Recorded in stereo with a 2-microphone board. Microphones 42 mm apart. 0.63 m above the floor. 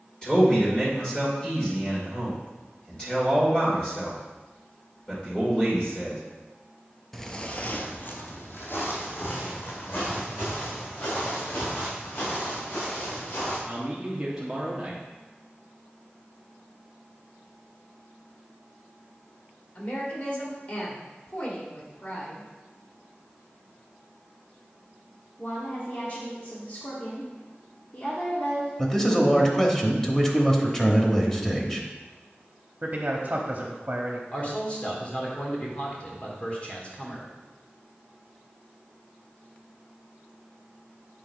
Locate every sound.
0.2 s a man speaking: 20° left (ahead or behind), 2.5 m
7.1 s footsteps: 10° left (ahead or behind), 0.6 m; by 13.6 s 50° left (ahead or behind), 5.5 m
13.7 s a man speaking: 10° right (ahead or behind), 1.0 m
19.8 s a woman speaking: 40° left (ahead or behind), 1.8 m
25.4 s a woman speaking: 35° left (ahead or behind), 1.4 m
28.8 s a man speaking: 10° left (ahead or behind), 1.1 m
32.8 s a man speaking: 40° right (ahead or behind), 0.9 m
34.3 s a man speaking: 30° left (ahead or behind), 1.7 m